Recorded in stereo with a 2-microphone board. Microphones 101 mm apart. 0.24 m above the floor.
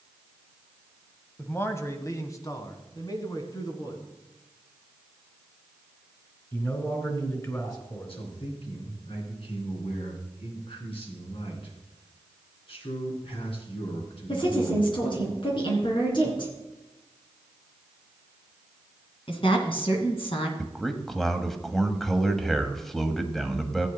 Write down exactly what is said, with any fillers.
With Marjorie leading Star, they made their way through the wood. He no longer needed to ask for it. So thinking, I became aware of increasing light. Strode past York to the, the citizens told him that the Emperor dipped. Is that a certain sign? A great cloud of corn-colored hair floated down about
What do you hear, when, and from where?
1.4 s a man speaking: 20° left (ahead or behind), 1.0 m; by 4.0 s 40° left (ahead or behind), 2.5 m
6.5 s a man speaking: 35° left (ahead or behind), 2.5 m
8.1 s a man speaking: 60° left (ahead or behind), 3 m
14.3 s a woman speaking: 50° left (ahead or behind), 3 m
19.3 s a woman speaking: 60° left (ahead or behind), 2.0 m
20.6 s a man speaking: centre (ahead or behind), 1.0 m